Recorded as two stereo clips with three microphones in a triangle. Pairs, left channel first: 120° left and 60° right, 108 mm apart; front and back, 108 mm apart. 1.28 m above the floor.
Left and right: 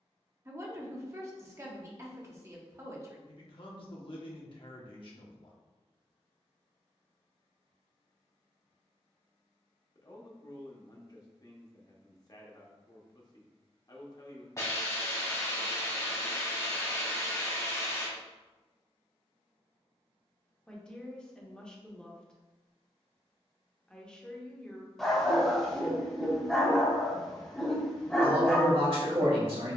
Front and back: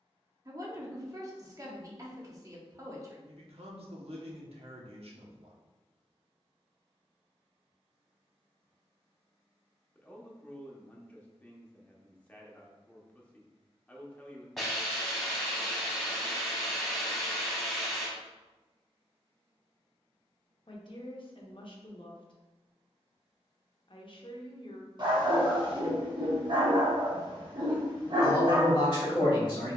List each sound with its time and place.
0.5 s a woman speaking: 125° right, 0.9 m
3.3 s a man speaking: 160° left, 1.0 m
9.9 s a man speaking: 75° left, 0.9 m
14.6 s a hiss: 85° left, 1.3 m
20.7 s a woman speaking: 40° left, 0.9 m
25.0 s a dog barking: 155° right, 1.2 m
28.2 s a man speaking: 40° right, 1.6 m